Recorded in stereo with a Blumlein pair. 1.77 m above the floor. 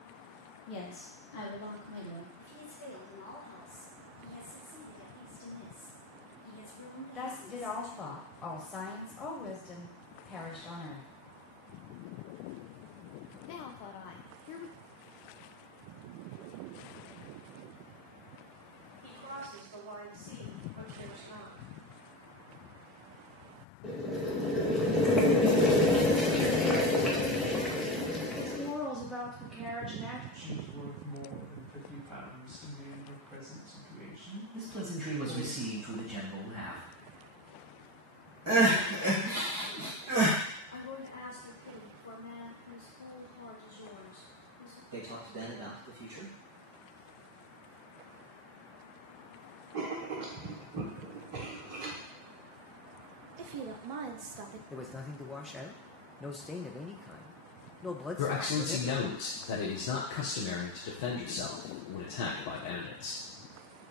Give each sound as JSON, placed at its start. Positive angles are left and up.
{"t": 0.7, "sound": "a woman speaking", "azimuth_deg": 40, "distance_m": 1.0}
{"t": 2.4, "sound": "a woman speaking", "azimuth_deg": 70, "distance_m": 1.8}
{"t": 7.2, "sound": "a woman speaking", "azimuth_deg": 20, "distance_m": 1.4}
{"t": 13.5, "sound": "a woman speaking", "azimuth_deg": 45, "distance_m": 0.6}
{"t": 19.0, "sound": "a woman speaking", "azimuth_deg": -65, "distance_m": 2.0}
{"t": 23.8, "sound": "boiling", "azimuth_deg": 10, "distance_m": 1.0}
{"t": 28.4, "sound": "a woman speaking", "azimuth_deg": -5, "distance_m": 1.1}
{"t": 30.3, "sound": "a woman speaking", "azimuth_deg": -35, "distance_m": 2.5}
{"t": 34.5, "sound": "a man speaking", "azimuth_deg": -20, "distance_m": 2.0}
{"t": 38.5, "sound": "crying", "azimuth_deg": -50, "distance_m": 1.8}
{"t": 40.7, "sound": "a woman speaking", "azimuth_deg": 65, "distance_m": 0.7}
{"t": 44.9, "sound": "a man speaking", "azimuth_deg": -55, "distance_m": 1.8}
{"t": 49.7, "sound": "writing", "azimuth_deg": -45, "distance_m": 1.0}
{"t": 53.4, "sound": "a woman speaking", "azimuth_deg": -45, "distance_m": 0.6}
{"t": 54.7, "sound": "a man speaking", "azimuth_deg": 10, "distance_m": 0.7}
{"t": 58.2, "sound": "a man speaking", "azimuth_deg": 55, "distance_m": 0.7}